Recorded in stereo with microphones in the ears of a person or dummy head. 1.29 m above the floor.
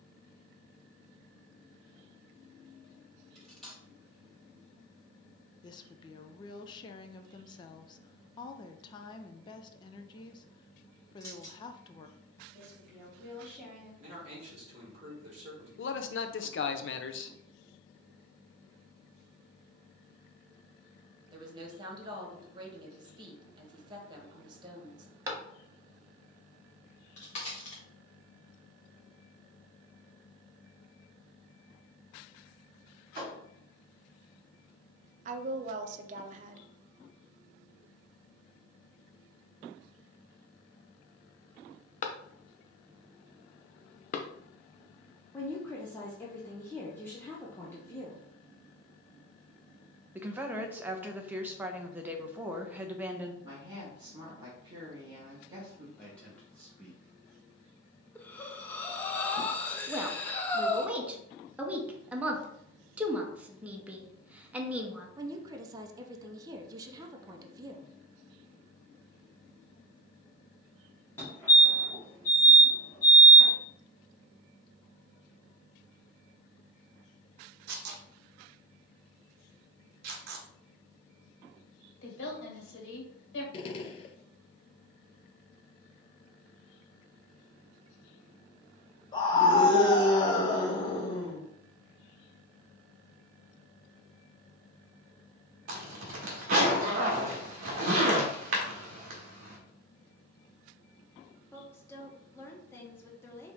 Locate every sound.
3.4 s cutlery clinking: centre (ahead or behind), 1.0 m
5.6 s a woman speaking: 30° left (ahead or behind), 0.5 m
11.2 s keys jangling: 20° left (ahead or behind), 1.6 m
12.5 s a woman speaking: 5° left (ahead or behind), 2.5 m
14.0 s a man speaking: 40° right (ahead or behind), 1.8 m
15.8 s a man speaking: 65° left (ahead or behind), 0.5 m
21.3 s a woman speaking: 30° right (ahead or behind), 1.0 m
25.3 s a clap: 20° right (ahead or behind), 1.1 m
26.8 s a crack: 40° left (ahead or behind), 1.4 m
33.1 s a thud: 25° right (ahead or behind), 2 m
35.2 s a woman speaking: 45° right (ahead or behind), 0.6 m
42.0 s a clap: 45° left (ahead or behind), 0.5 m
45.3 s a woman speaking: 10° left (ahead or behind), 0.7 m
50.1 s a woman speaking: 10° right (ahead or behind), 0.7 m
53.4 s a woman speaking: 25° right (ahead or behind), 1.4 m
56.0 s a man speaking: 10° left (ahead or behind), 1.3 m
58.1 s breathing: 15° left (ahead or behind), 0.6 m
59.9 s a woman speaking: 10° right (ahead or behind), 0.6 m
65.2 s a woman speaking: 20° right (ahead or behind), 0.5 m
71.2 s a fire alarm: 10° left (ahead or behind), 1.8 m
77.7 s tearing paper: 65° right (ahead or behind), 0.9 m
82.0 s a woman speaking: 80° left, 1.8 m
83.5 s a gunshot: 40° left (ahead or behind), 0.6 m
89.1 s a scream: 25° left (ahead or behind), 1.2 m
95.7 s a zipper: 55° right (ahead or behind), 1.2 m
101.5 s a woman speaking: 15° left (ahead or behind), 1.1 m